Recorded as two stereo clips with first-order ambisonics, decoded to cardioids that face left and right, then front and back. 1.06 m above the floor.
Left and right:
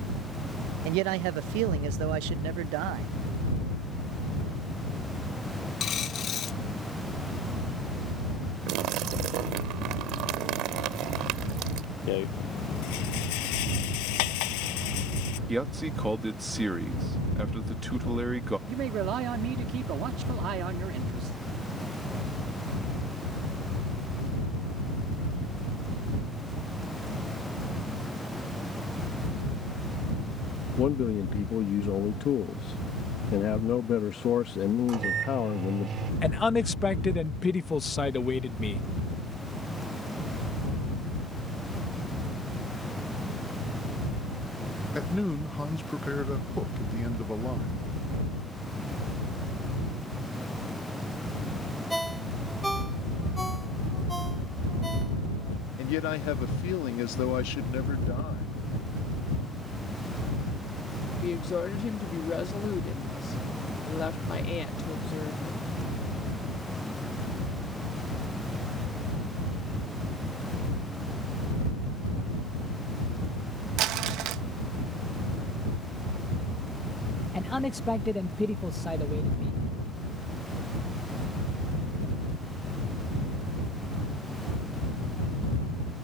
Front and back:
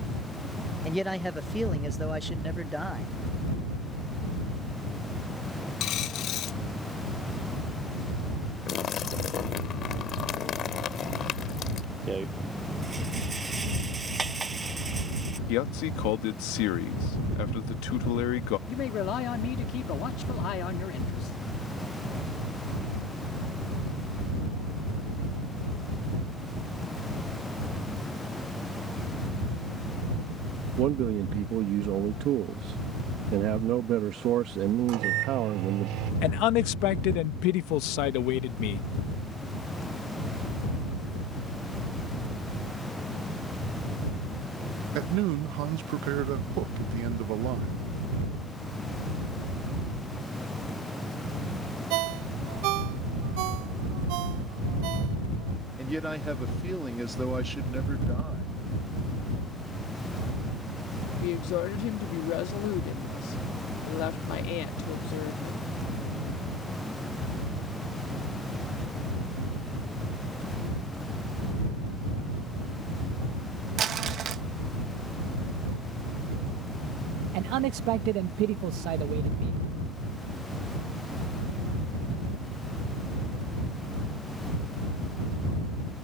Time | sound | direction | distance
0.8 | a man speaking | 90° right | ?
5.8 | a dropped coin | 35° left | ?
8.7 | a splash | 55° right | ?
12.1 | a rattle | 100° left | ?
15.5 | a man speaking | 5° right | ?
18.7 | a man speaking | 45° right | ?
30.8 | a man speaking | 140° left | ?
34.9 | a microwave | 150° right | ?
36.2 | a man speaking | 15° left | ?
45.0 | a man speaking | 175° left | ?
51.9 | a ringtone | straight behind | ?
55.8 | a man speaking | 90° left | ?
61.2 | a woman speaking | 20° left | ?
73.8 | crumpling | 125° right | ?
77.3 | a man speaking | 175° left | ?